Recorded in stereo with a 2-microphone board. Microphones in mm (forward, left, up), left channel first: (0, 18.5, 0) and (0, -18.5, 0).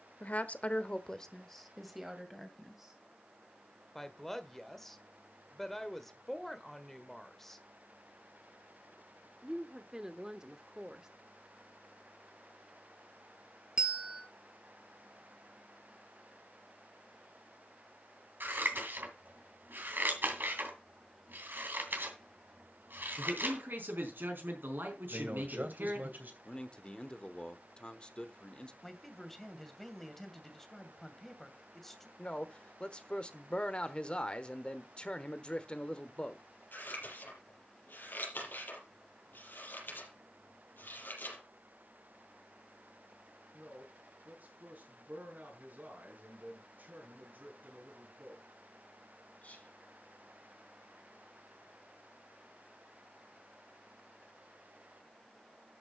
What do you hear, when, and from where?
0.2 s a woman speaking: 50° left (ahead or behind), 1.1 m; by 2.9 s 10° right (ahead or behind), 3 m
4.0 s a woman speaking: 10° left (ahead or behind), 1.3 m
9.4 s a woman speaking: 20° right (ahead or behind), 0.7 m
13.8 s a bell: 25° right (ahead or behind), 2.5 m
18.4 s scissors: 75° right (ahead or behind), 2.5 m
23.2 s a man speaking: 80° right, 4 m
25.1 s a man speaking: 60° right (ahead or behind), 2.5 m
26.4 s a man speaking: 30° left (ahead or behind), 1.0 m
28.8 s a man speaking: 10° left (ahead or behind), 2 m
32.2 s a man speaking: 30° left (ahead or behind), 1.2 m
36.7 s scissors: 70° left (ahead or behind), 4.5 m
43.5 s a man speaking: 60° right (ahead or behind), 5 m
49.4 s whispering: 50° left (ahead or behind), 4.5 m